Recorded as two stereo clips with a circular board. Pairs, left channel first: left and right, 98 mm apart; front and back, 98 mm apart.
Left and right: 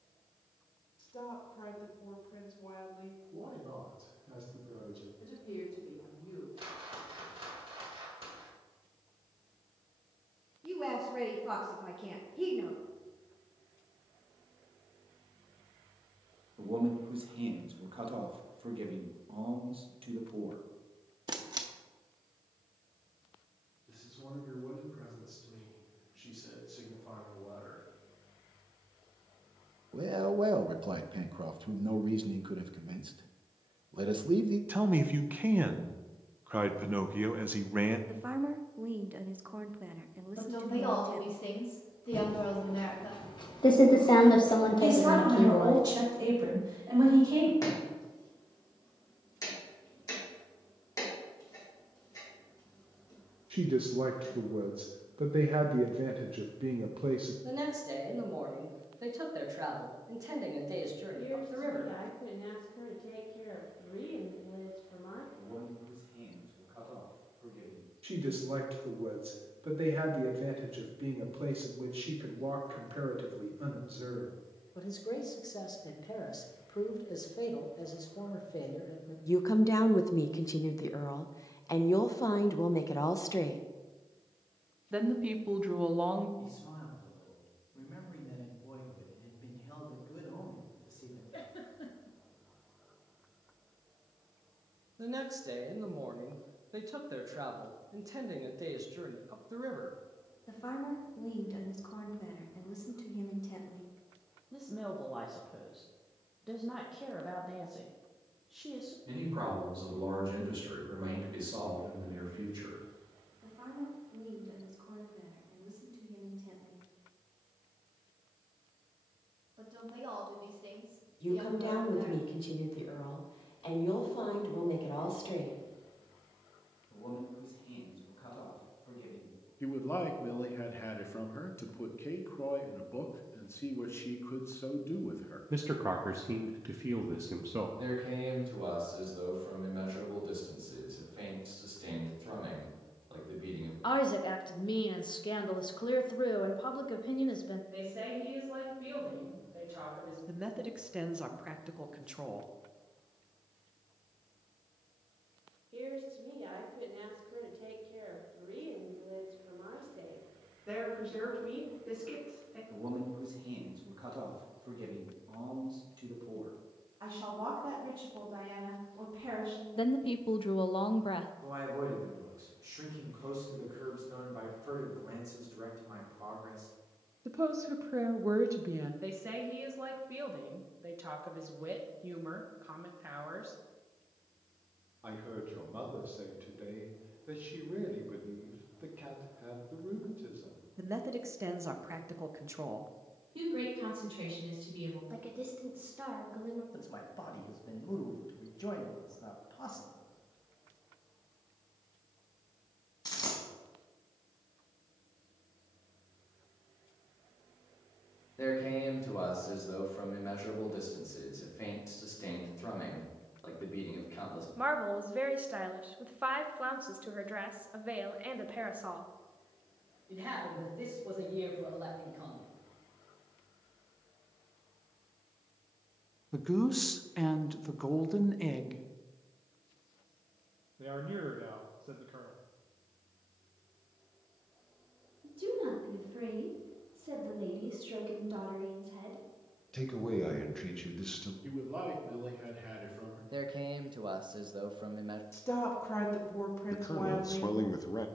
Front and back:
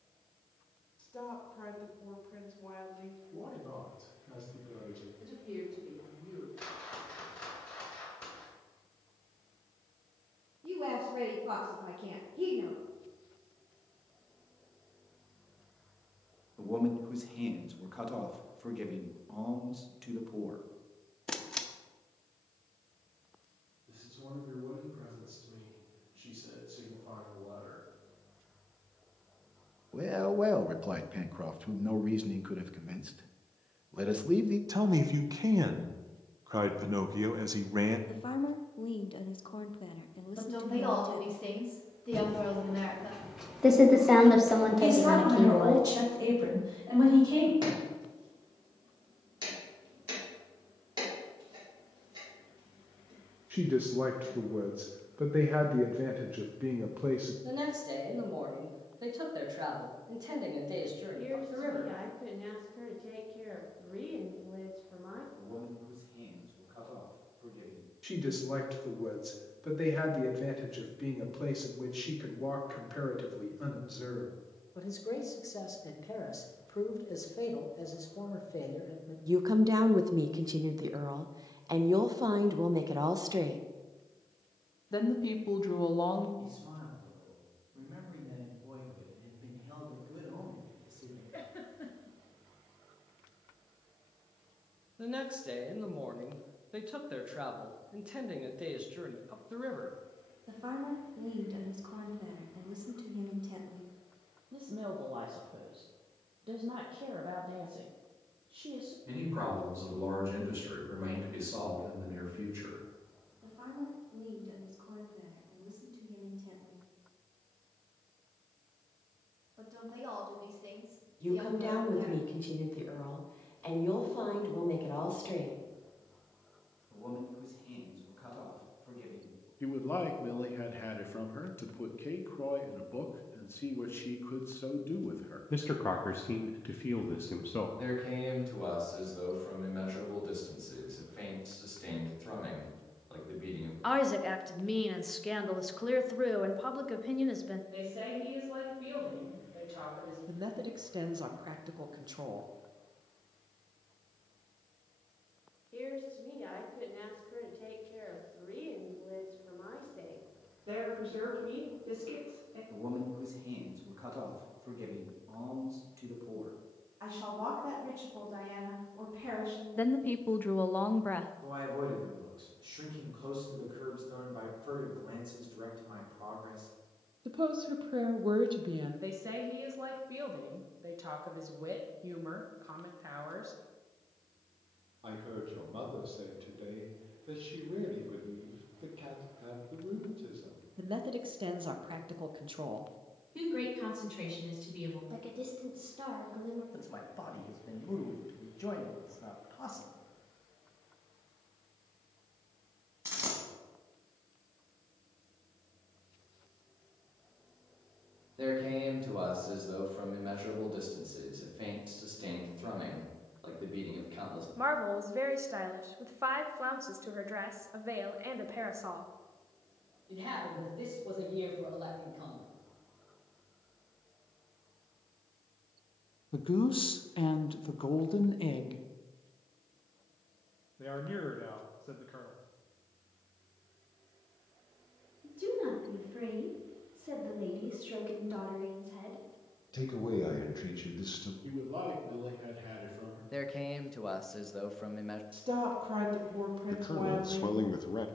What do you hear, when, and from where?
1.0 s a woman speaking: 75° left, 1.7 m
3.3 s a man speaking: 80° right, 3.5 m
5.2 s a woman speaking: 95° left, 3 m
6.6 s a whoosh: 80° right, 2 m
10.6 s a woman speaking: 175° right, 1.1 m
16.6 s a man speaking: 95° right, 1.0 m
21.3 s a camera shutter: 80° right, 0.6 m
23.9 s a man speaking: straight behind, 2.0 m
29.9 s a man speaking: 105° right, 0.5 m
34.7 s a man speaking: 155° right, 0.5 m
38.1 s a woman speaking: 20° right, 0.5 m
40.4 s a woman speaking: 75° left, 1.1 m
42.1 s typing on a keyboard: 95° left, 0.9 m
44.8 s a woman speaking: 130° right, 3.5 m
47.6 s chopping: 140° left, 2.5 m
53.5 s a man speaking: 110° right, 0.6 m
57.4 s a man speaking: 140° right, 1.5 m
61.2 s a woman speaking: 90° left, 1.0 m
65.3 s a man speaking: 155° right, 3.5 m
68.0 s a man speaking: 90° right, 1.5 m
74.8 s a man speaking: 50° left, 1.0 m
79.3 s a woman speaking: 135° left, 0.5 m
84.9 s a woman speaking: 20° right, 0.7 m
86.4 s a man speaking: 140° left, 2.5 m
91.3 s a giggle: 70° left, 0.9 m
95.0 s a man speaking: 110° right, 0.8 m
100.5 s a woman speaking: 140° left, 1.4 m
104.5 s a woman speaking: 175° right, 0.9 m
109.0 s a man speaking: 120° right, 3.5 m
113.4 s a woman speaking: 135° right, 1.7 m
119.6 s a woman speaking: 125° right, 1.8 m
121.2 s a woman speaking: 70° left, 1.6 m
126.9 s a man speaking: 85° left, 3.5 m
129.6 s a man speaking: 50° left, 0.8 m
135.5 s a man speaking: 50° right, 0.5 m
137.8 s a man speaking: 85° right, 3 m
143.8 s a woman speaking: 90° left, 0.7 m
147.7 s a woman speaking: 145° right, 3 m
150.3 s a man speaking: 165° right, 0.7 m
155.7 s a woman speaking: 75° right, 1.5 m
160.7 s a woman speaking: 170° right, 2.5 m
162.7 s a man speaking: 125° right, 1.5 m
167.0 s a woman speaking: 125° right, 2 m
169.8 s a woman speaking: 70° left, 0.5 m
171.4 s a man speaking: 140° right, 2 m
177.2 s a woman speaking: 145° right, 0.7 m
179.0 s a woman speaking: 140° right, 0.9 m
185.0 s a man speaking: 160° right, 1.5 m
190.8 s a man speaking: 150° right, 0.6 m
193.3 s a woman speaking: 100° right, 3.5 m
195.1 s a woman speaking: 160° right, 1.8 m
196.7 s a man speaking: 55° left, 1.4 m
203.1 s a dropped coin: 120° left, 1.4 m
208.4 s a man speaking: 150° left, 1.8 m
214.6 s a woman speaking: 150° right, 0.7 m
220.1 s a man speaking: 155° right, 3 m
226.3 s a woman speaking: straight ahead, 0.5 m
230.8 s a man speaking: 65° right, 0.6 m
235.2 s a woman speaking: 110° right, 2 m
239.7 s a man speaking: 10° left, 1.0 m
241.4 s a man speaking: 165° right, 2 m
243.3 s a man speaking: 85° right, 0.6 m
245.3 s a woman speaking: 150° left, 1.4 m
246.7 s a man speaking: 40° left, 0.5 m